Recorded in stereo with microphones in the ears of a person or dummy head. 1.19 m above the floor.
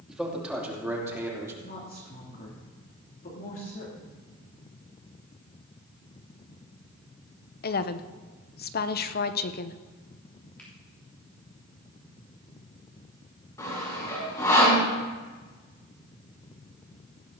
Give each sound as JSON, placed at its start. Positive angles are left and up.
{"t": 0.1, "sound": "a man speaking", "side_deg": 0, "distance_m": 2.5}
{"t": 1.6, "sound": "a woman speaking", "side_deg": 50, "distance_m": 2.5}
{"t": 7.6, "sound": "a woman speaking", "side_deg": 50, "distance_m": 0.6}
{"t": 10.6, "sound": "a finger snap", "side_deg": 10, "distance_m": 3.0}
{"t": 13.6, "sound": "sawing", "side_deg": 20, "distance_m": 5.0}